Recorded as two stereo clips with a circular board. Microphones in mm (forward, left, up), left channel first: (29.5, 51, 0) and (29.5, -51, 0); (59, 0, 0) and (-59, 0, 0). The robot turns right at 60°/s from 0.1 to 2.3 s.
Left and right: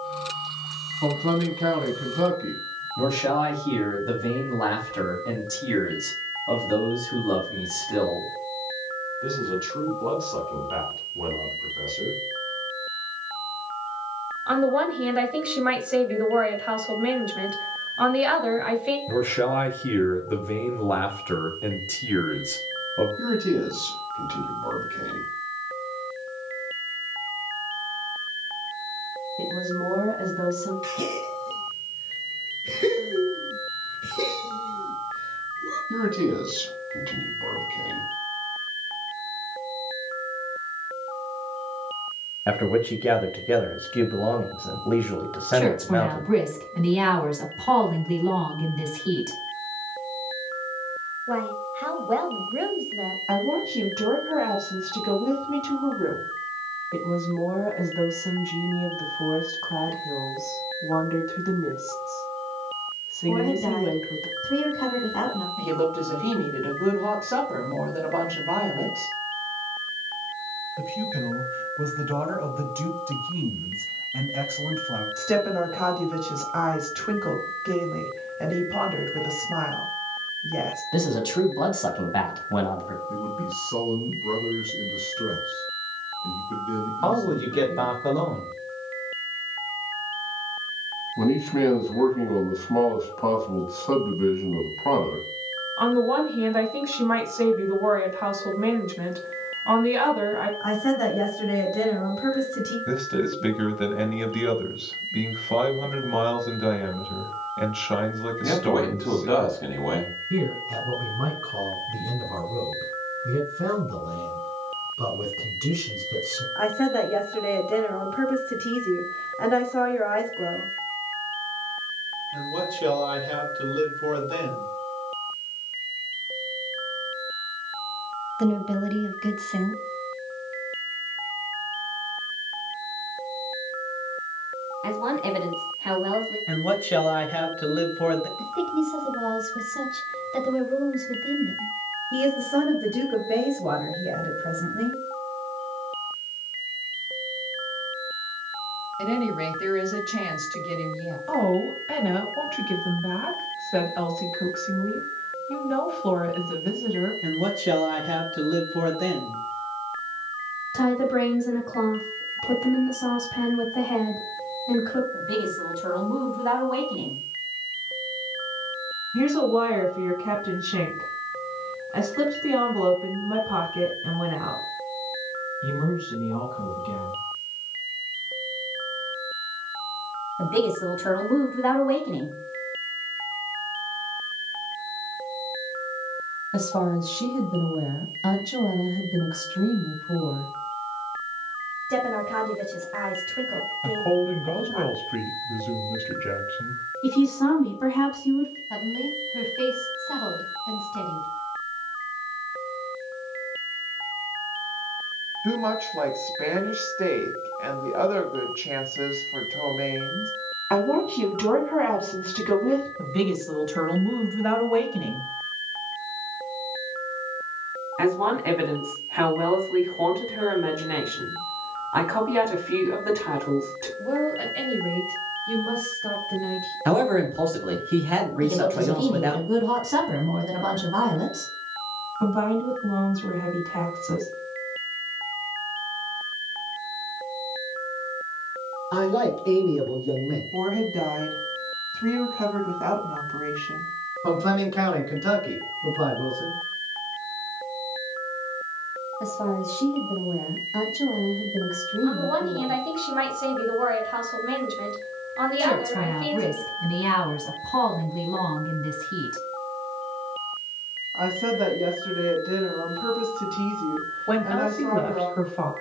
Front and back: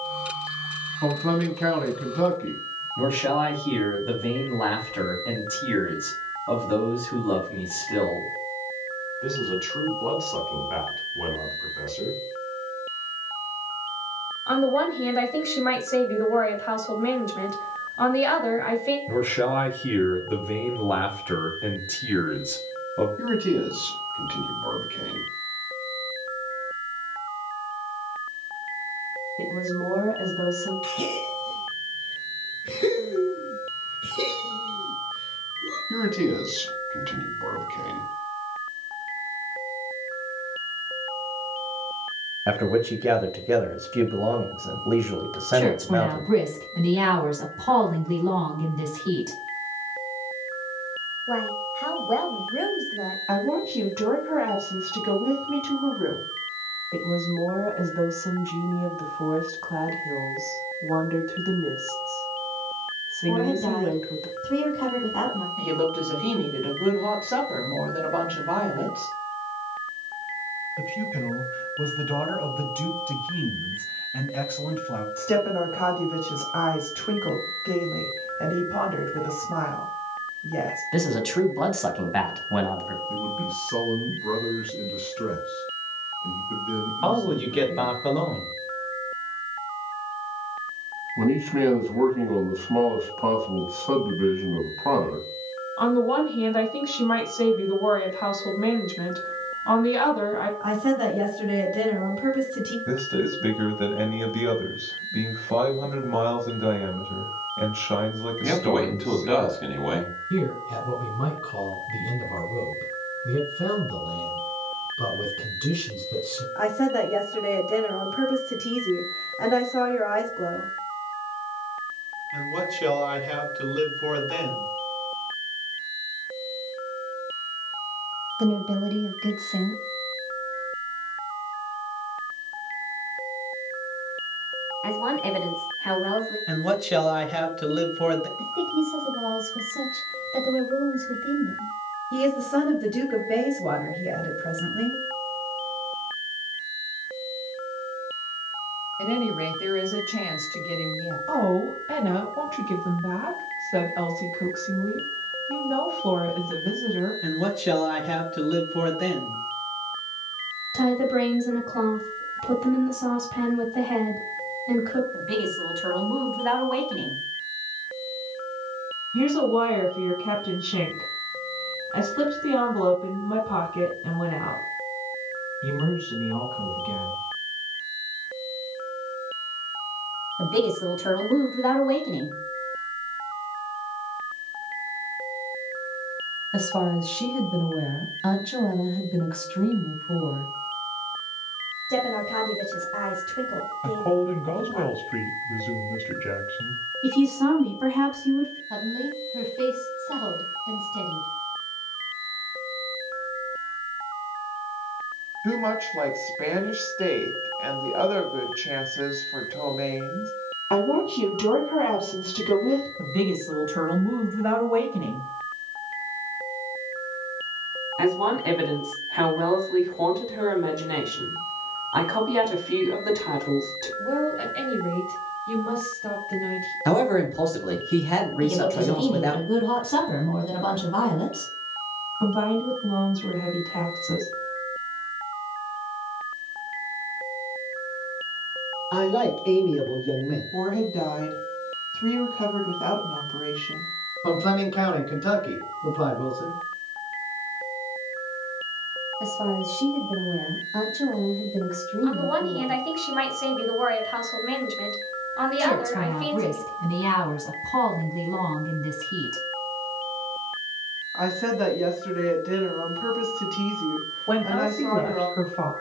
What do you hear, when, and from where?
1.0 s a man speaking: 130° right, 1.5 m; by 2.9 s 50° right, 1.5 m
3.0 s a man speaking: 65° left, 2 m
9.2 s a man speaking: 95° right, 2 m
14.5 s a woman speaking: 20° right, 1.2 m
19.1 s a man speaking: 55° left, 1.3 m
23.2 s a man speaking: 110° right, 1.8 m
29.4 s a woman speaking: 55° right, 1.8 m
30.8 s a gasp: 40° right, 2.5 m
35.9 s a man speaking: 90° right, 1.7 m
42.5 s a man speaking: 145° left, 1.0 m
45.5 s a woman speaking: 170° right, 1.7 m
51.3 s a woman speaking: 35° right, 1.0 m
53.3 s a woman speaking: 125° right, 1.5 m
56.9 s a woman speaking: 130° left, 1.2 m
63.3 s a woman speaking: 55° left, 2.5 m
65.6 s a woman speaking: 120° right, 1.8 m
70.8 s a man speaking: 55° right, 1.0 m
75.2 s a woman speaking: 15° right, 1.0 m
80.9 s a man speaking: 85° left, 1.3 m
83.1 s a man speaking: 75° left, 2.0 m
87.0 s a man speaking: 75° left, 2.0 m
91.2 s a man speaking: 125° left, 1.4 m
95.8 s a woman speaking: 40° right, 1.6 m
100.6 s a woman speaking: 140° left, 2.0 m
102.9 s a man speaking: 170° right, 0.9 m
108.4 s a man speaking: 100° left, 1.8 m
110.3 s a man speaking: 35° right, 3 m
116.5 s a woman speaking: 40° left, 1.1 m
122.3 s a man speaking: 90° right, 1.9 m
128.4 s a woman speaking: 175° left, 1.1 m
134.8 s a woman speaking: 60° right, 1.3 m
136.5 s a man speaking: 100° left, 0.9 m
138.4 s a woman speaking: 160° right, 1.0 m
142.1 s a woman speaking: 75° right, 1.3 m
149.0 s a woman speaking: 10° left, 0.9 m
151.3 s a woman speaking: 170° left, 1.1 m
157.2 s a man speaking: 95° right, 1.6 m
160.7 s a woman speaking: 130° left, 2.5 m
165.1 s a woman speaking: 90° right, 2 m
169.1 s a woman speaking: 40° right, 3 m
175.6 s a man speaking: 75° left, 2 m
180.4 s a woman speaking: 40° left, 1.2 m
186.5 s a woman speaking: 80° left, 1.4 m
191.9 s a woman speaking: 25° right, 1.2 m
193.8 s a man speaking: 55° left, 1.0 m
197.0 s a woman speaking: 130° left, 1.8 m
198.7 s a woman speaking: 165° left, 1.9 m
205.4 s a woman speaking: 130° right, 1.1 m
210.7 s a woman speaking: 20° left, 1.8 m
213.0 s a woman speaking: 175° left, 1.0 m
218.0 s a woman speaking: 145° right, 1.6 m
224.0 s a woman speaking: 55° left, 1.5 m
226.8 s a man speaking: 35° right, 1.5 m
228.4 s a woman speaking: 40° right, 2.5 m
232.2 s a woman speaking: 45° left, 2.5 m
238.9 s a man speaking: 75° left, 2 m
240.5 s a woman speaking: 35° right, 1.8 m
244.2 s a man speaking: 45° right, 2.5 m
249.2 s a woman speaking: 130° left, 1.8 m
252.0 s a woman speaking: 90° right, 2 m
255.6 s a woman speaking: 55° left, 2.5 m
261.1 s a woman speaking: 90° right, 1.8 m
264.3 s a woman speaking: 35° left, 1.6 m